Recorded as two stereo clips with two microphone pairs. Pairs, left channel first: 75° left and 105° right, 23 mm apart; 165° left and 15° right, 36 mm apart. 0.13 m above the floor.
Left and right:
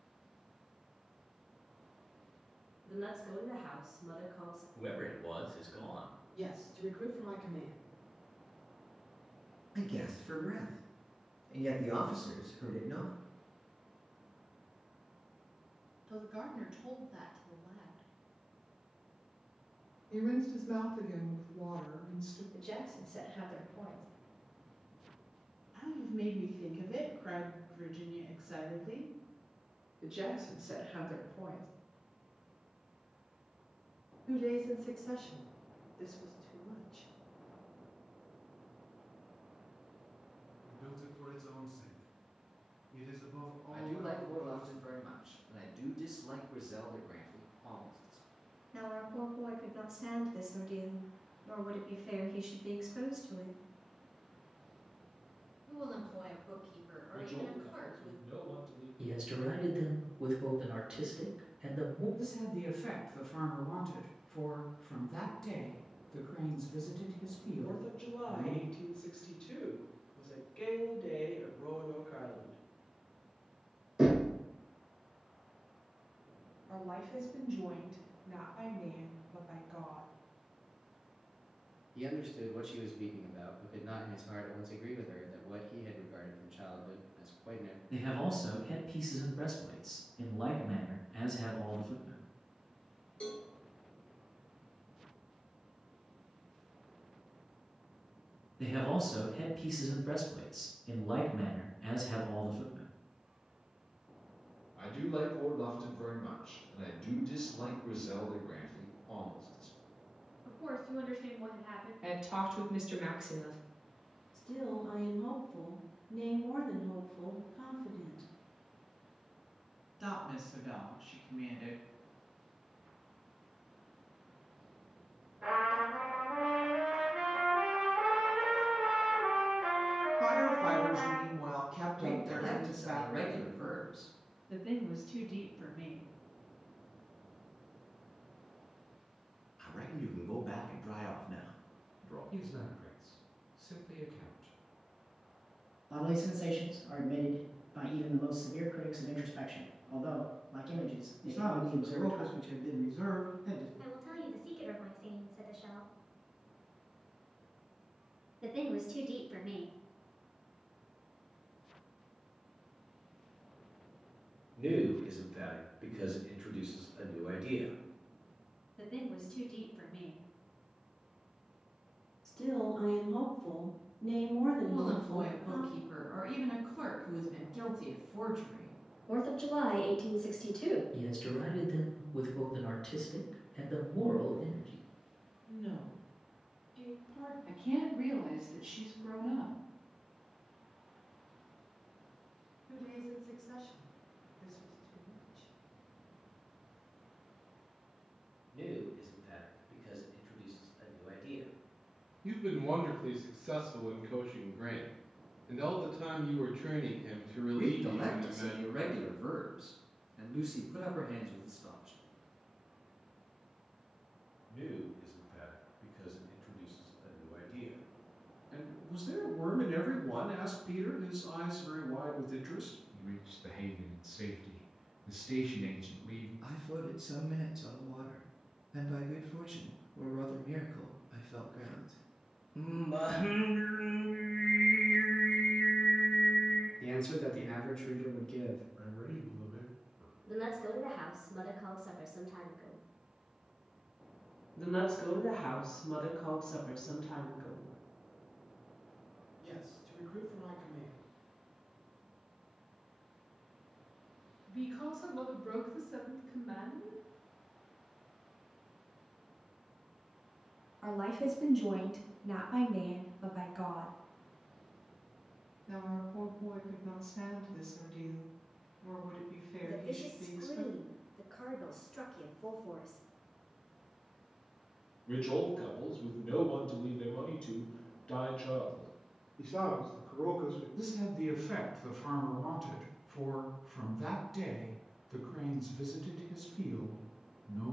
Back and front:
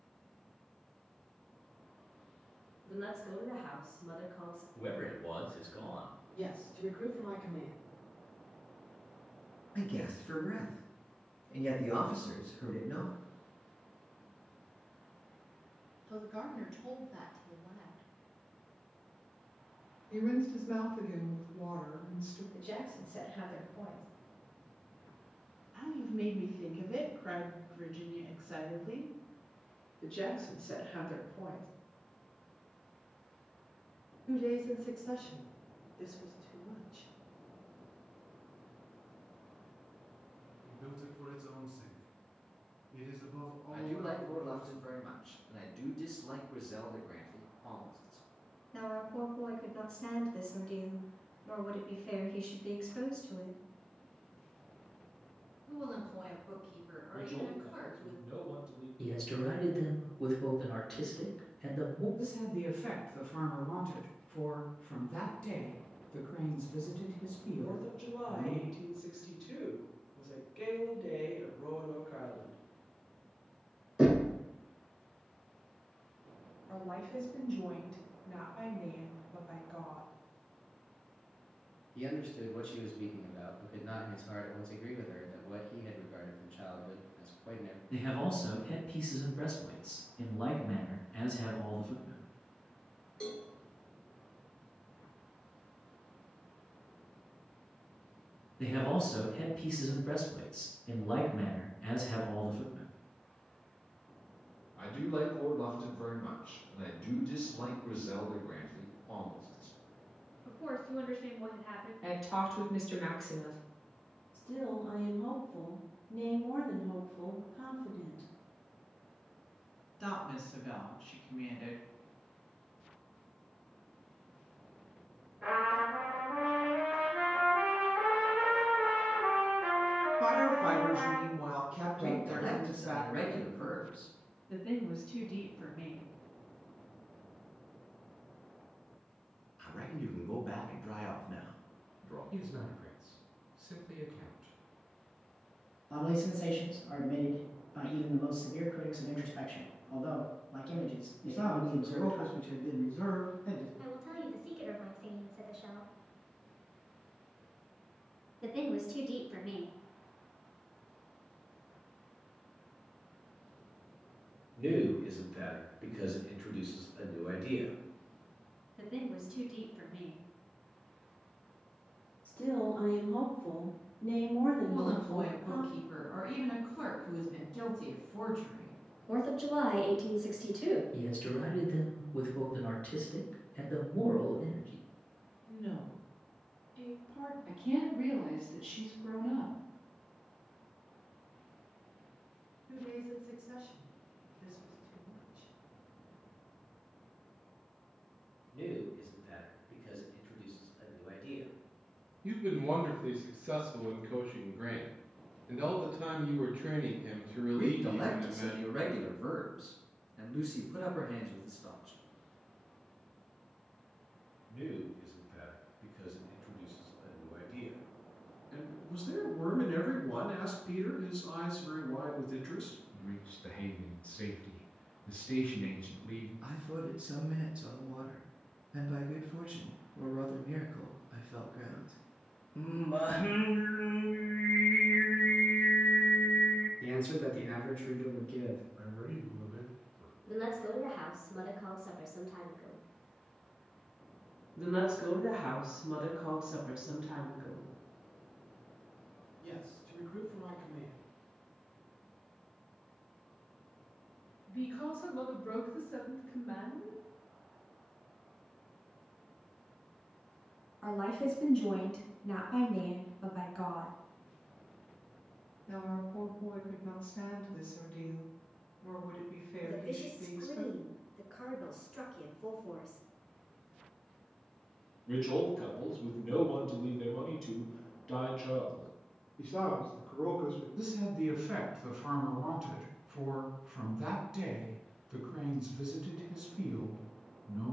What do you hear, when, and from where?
2.9 s a woman speaking: 80° right, 1.5 m; by 4.7 s 150° left, 1.3 m
4.8 s a man speaking: 155° left, 1.5 m
6.3 s a man speaking: 165° right, 1.7 m
9.8 s a man speaking: 175° left, 1.6 m
16.1 s a woman speaking: 105° right, 1.7 m
20.1 s a woman speaking: 120° left, 2.0 m
22.5 s a woman speaking: 140° left, 2.0 m
25.7 s a woman speaking: 75° right, 1.2 m
30.0 s a woman speaking: 130° right, 1.4 m
34.3 s a woman speaking: 90° left, 1.3 m
40.6 s a man speaking: 30° left, 1.5 m
43.7 s a man speaking: 125° right, 1.4 m
48.7 s a woman speaking: 135° right, 1.2 m
55.7 s a woman speaking: 50° right, 1.6 m
57.1 s a man speaking: 30° right, 1.5 m
59.0 s a man speaking: 110° right, 1.7 m
62.2 s a woman speaking: 135° left, 1.8 m
67.6 s a woman speaking: 100° left, 2.0 m
74.0 s knocking: 70° right, 1.4 m
76.7 s a woman speaking: 120° right, 2.0 m
82.0 s a man speaking: 145° right, 1.3 m
87.9 s a man speaking: 160° left, 1.1 m
93.2 s a cowbell: 100° left, 1.1 m
98.6 s a man speaking: 145° left, 1.2 m
104.8 s a man speaking: 105° left, 1.8 m
110.5 s a woman speaking: 140° right, 1.2 m
112.0 s a woman speaking: 105° right, 1.7 m
114.3 s a woman speaking: 145° left, 2.0 m
120.0 s a woman speaking: 130° right, 1.0 m
125.4 s a trumpet: 80° right, 1.8 m
130.2 s a woman speaking: 45° right, 1.4 m
132.0 s a man speaking: 155° left, 2.0 m
134.5 s a woman speaking: 165° right, 1.1 m
139.6 s a man speaking: 120° left, 1.2 m
142.3 s a man speaking: 15° left, 1.1 m
145.9 s a man speaking: 130° right, 1.1 m
151.2 s a man speaking: 175° right, 1.5 m
153.8 s a woman speaking: 60° right, 1.1 m
158.4 s a woman speaking: 90° right, 1.2 m
164.6 s a man speaking: 95° right, 1.8 m
168.8 s a woman speaking: 70° left, 1.3 m
172.2 s a woman speaking: 130° left, 1.6 m
174.6 s a woman speaking: 135° right, 1.2 m
179.1 s a woman speaking: 80° left, 1.3 m
180.9 s a man speaking: 130° left, 1.8 m
185.5 s a woman speaking: 150° left, 1.3 m
187.4 s a woman speaking: 75° right, 2.0 m
192.7 s a woman speaking: 5° right, 1.2 m
198.5 s a man speaking: 140° right, 1.6 m
202.2 s a man speaking: 55° right, 1.9 m
207.6 s a man speaking: 100° right, 1.6 m
214.5 s a man speaking: 55° left, 1.2 m
218.5 s a man speaking: 150° right, 1.2 m
222.9 s a man speaking: 160° right, 1.5 m
226.4 s a man speaking: 50° right, 1.7 m
232.6 s singing: 125° left, 0.7 m
236.8 s a man speaking: 120° left, 1.5 m
238.8 s a man speaking: 25° right, 1.7 m
240.3 s a woman speaking: 85° right, 1.3 m
244.6 s a woman speaking: 65° left, 1.3 m
249.4 s a man speaking: 170° right, 1.5 m
254.5 s a woman speaking: 160° left, 1.5 m
260.8 s a woman speaking: 160° right, 1.1 m
265.7 s a woman speaking: 115° left, 1.3 m
269.6 s a woman speaking: 105° left, 1.2 m
275.1 s a man speaking: 90° left, 2.0 m
279.4 s a man speaking: 120° left, 1.8 m
280.8 s a woman speaking: 15° right, 1.1 m